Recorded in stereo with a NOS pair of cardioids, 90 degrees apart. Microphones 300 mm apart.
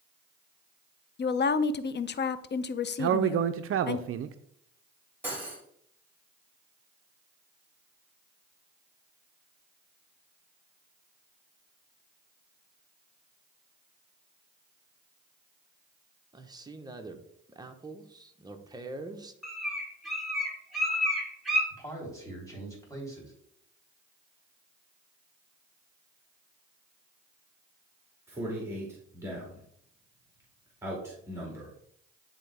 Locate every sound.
1.2 s a woman speaking: 40° left, 0.5 m
3.0 s a man speaking: 50° right, 0.5 m
5.2 s cutlery clinking: 5° right, 4.5 m
16.3 s a man speaking: 15° right, 1.1 m
19.4 s a bird: straight ahead, 3 m
21.7 s a man speaking: 10° left, 3.5 m
28.3 s a man speaking: 10° right, 2.5 m